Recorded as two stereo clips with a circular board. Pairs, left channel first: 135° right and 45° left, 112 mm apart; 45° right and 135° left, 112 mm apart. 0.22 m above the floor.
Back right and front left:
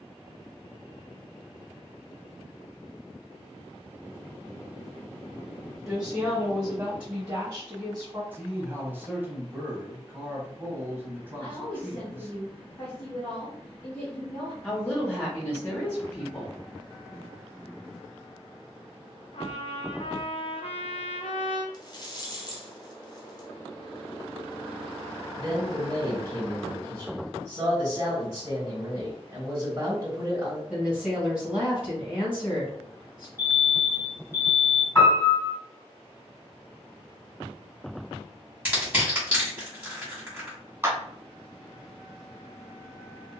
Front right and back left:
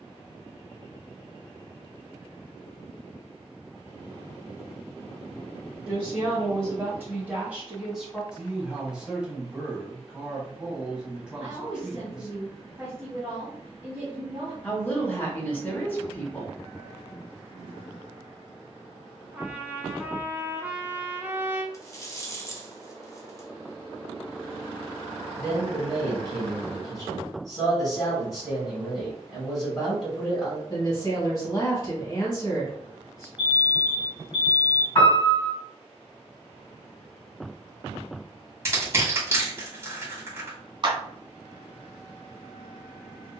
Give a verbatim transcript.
Luciano was about to be dashed against Sparta. Seeing how a certain bird carved holes in the trunks of trees. I always said to you, if I steal it all, and yet you know how little happiness there is for people. Then the maid came into the kitchen, saw the salad standing ready, and was about to put it on. Then the sailors laughed and answered.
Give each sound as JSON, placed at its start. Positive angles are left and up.
{"t": 5.9, "sound": "a woman speaking", "azimuth_deg": 125, "distance_m": 1.9}
{"t": 8.3, "sound": "a man speaking", "azimuth_deg": 70, "distance_m": 0.9}
{"t": 11.4, "sound": "a woman speaking", "azimuth_deg": -175, "distance_m": 1.3}
{"t": 14.6, "sound": "a woman speaking", "azimuth_deg": -90, "distance_m": 1.3}
{"t": 19.3, "sound": "a trumpet", "azimuth_deg": -155, "distance_m": 0.5}
{"t": 21.7, "sound": "a rattle", "azimuth_deg": -95, "distance_m": 0.6}
{"t": 25.4, "sound": "a man speaking", "azimuth_deg": 40, "distance_m": 1.7}
{"t": 30.7, "sound": "a woman speaking", "azimuth_deg": -25, "distance_m": 1.6}
{"t": 33.4, "sound": "an alarm", "azimuth_deg": 75, "distance_m": 1.9}
{"t": 35.0, "sound": "a piano", "azimuth_deg": -95, "distance_m": 1.7}
{"t": 38.6, "sound": "crushing", "azimuth_deg": 105, "distance_m": 1.6}
{"t": 40.8, "sound": "a clap", "azimuth_deg": 110, "distance_m": 1.8}